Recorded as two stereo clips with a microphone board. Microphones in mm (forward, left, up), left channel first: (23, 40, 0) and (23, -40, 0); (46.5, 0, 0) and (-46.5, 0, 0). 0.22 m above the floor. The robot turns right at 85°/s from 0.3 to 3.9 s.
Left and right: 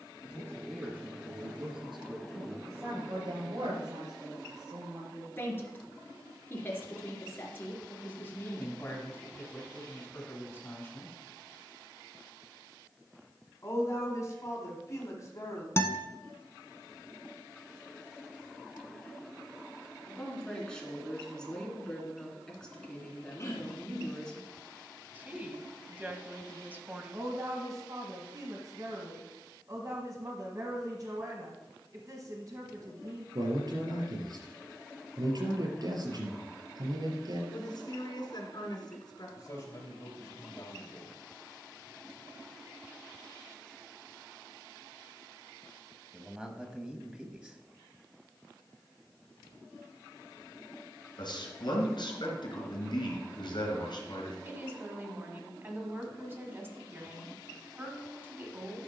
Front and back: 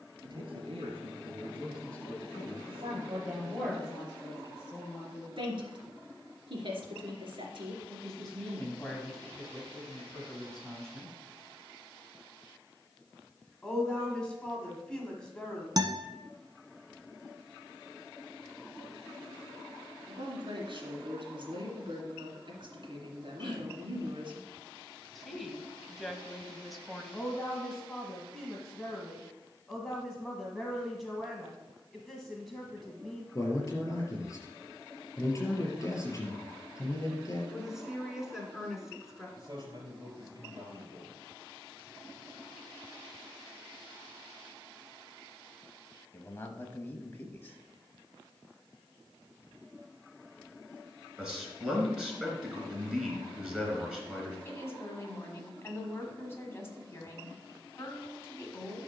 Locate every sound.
0.2 s a man speaking: 145° left, 3 m; by 2.6 s 20° right, 3 m
2.7 s a woman speaking: 170° right, 4.5 m; by 5.3 s 65° right, 4.5 m
5.4 s a woman speaking: 155° left, 2.5 m
7.9 s a man speaking: 75° left, 1.7 m
13.6 s a woman speaking: 75° left, 1.7 m
15.8 s a guitar: 140° left, 0.8 m
20.1 s a woman speaking: 170° left, 2.5 m
23.4 s throat clearing: 145° left, 3.5 m
25.1 s a woman speaking: 90° right, 1.3 m
27.1 s a woman speaking: 90° right, 1.4 m
33.4 s a man speaking: 60° right, 4.5 m
37.5 s a woman speaking: 95° left, 2.0 m
39.4 s a man speaking: 140° left, 4 m
46.1 s a man speaking: 30° right, 1.0 m
51.2 s a man speaking: 100° left, 3.5 m
54.5 s a woman speaking: 45° right, 1.9 m